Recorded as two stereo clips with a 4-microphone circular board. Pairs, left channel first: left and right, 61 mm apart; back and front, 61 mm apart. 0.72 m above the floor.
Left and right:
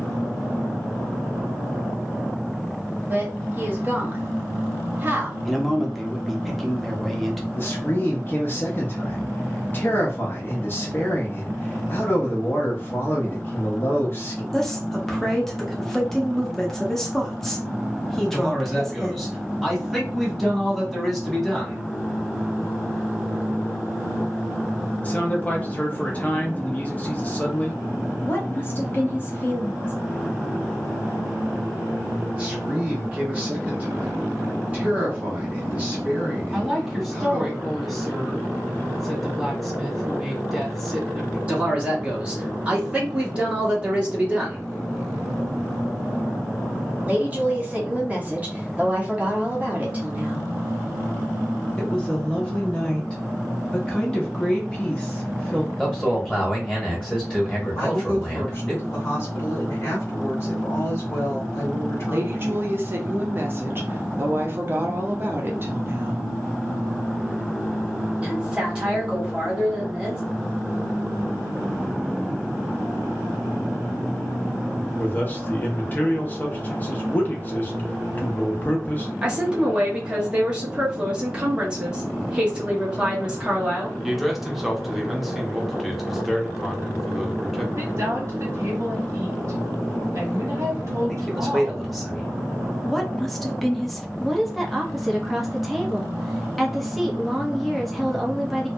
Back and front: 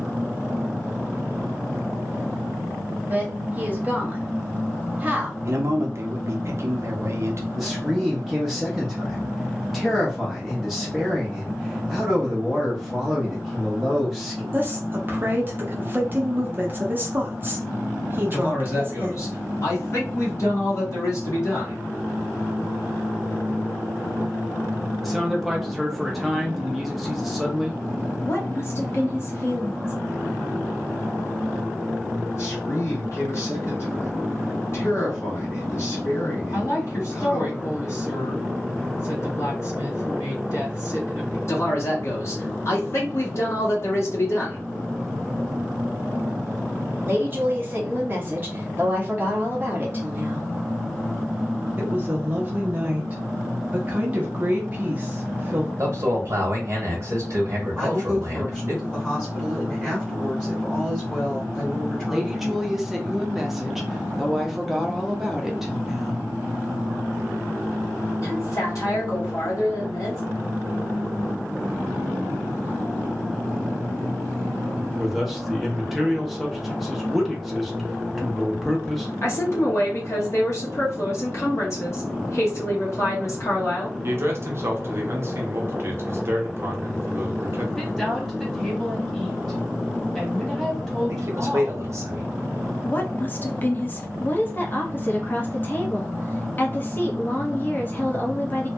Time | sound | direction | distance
3.1 | a woman speaking | 50° right | 0.9 m
5.5 | a man speaking | straight ahead | 0.7 m
7.6 | a man speaking | 85° left | 0.7 m
14.5 | a woman speaking | 10° left | 0.8 m
18.3 | a man speaking | straight behind | 1.5 m
25.0 | a man speaking | 85° left | 0.6 m
28.2 | a woman speaking | 140° left | 1.0 m
32.3 | a man speaking | 150° right | 1.5 m
36.5 | a woman speaking | straight behind | 1.6 m
41.5 | a man speaking | 160° right | 1.3 m
47.1 | a woman speaking | 35° right | 1.1 m
51.8 | a woman speaking | 35° left | 0.6 m
55.8 | a man speaking | straight ahead | 1.1 m
57.8 | a woman speaking | 85° left | 1.3 m
62.1 | a woman speaking | 85° right | 0.7 m
68.2 | a woman speaking | 165° right | 1.7 m
75.0 | a man speaking | 85° left | 0.8 m
79.2 | a woman speaking | 165° right | 1.1 m
84.0 | a man speaking | 5° right | 0.8 m
87.8 | a woman speaking | 95° right | 1.3 m
91.1 | a man speaking | straight ahead | 0.9 m
92.8 | a woman speaking | 175° left | 0.5 m
94.2 | a woman speaking | 175° left | 0.6 m